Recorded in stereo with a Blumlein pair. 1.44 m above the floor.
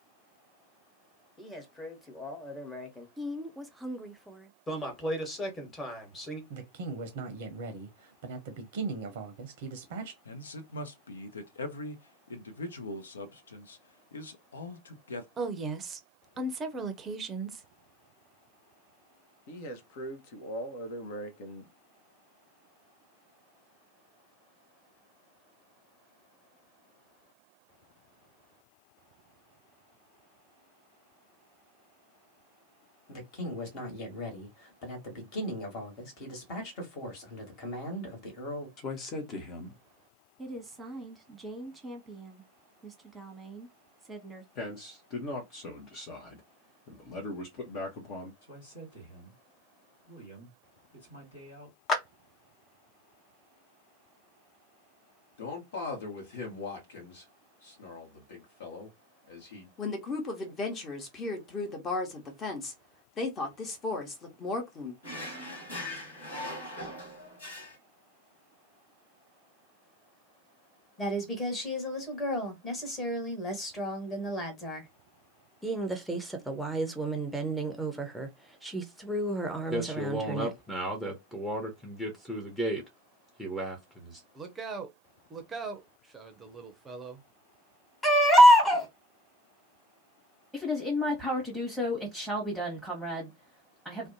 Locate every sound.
1.4 s a man speaking: 15° left, 1.0 m
3.2 s a woman speaking: 5° right, 0.6 m
4.7 s a man speaking: 15° left, 1.2 m
6.5 s a man speaking: 50° right, 0.6 m
10.2 s a man speaking: 70° left, 0.7 m
15.4 s a woman speaking: 20° right, 0.6 m
19.5 s a man speaking: 50° left, 0.7 m
33.1 s a man speaking: 40° left, 1.3 m
38.8 s a man speaking: 30° left, 0.9 m
40.4 s a woman speaking: 10° right, 1.0 m
44.5 s a man speaking: 40° left, 0.7 m
48.4 s a man speaking: 65° left, 1.6 m
51.9 s a clap: 30° left, 0.7 m
55.4 s a man speaking: 60° left, 1.1 m
59.8 s a woman speaking: 25° left, 1.0 m
65.0 s a drawer: 65° left, 1.6 m
71.0 s a woman speaking: 25° left, 1.4 m
75.6 s a woman speaking: straight ahead, 0.7 m
79.7 s a man speaking: 10° left, 0.8 m
84.3 s a man speaking: 20° right, 0.6 m
88.0 s a baby crying: 10° left, 1.4 m
90.5 s a woman speaking: straight ahead, 1.0 m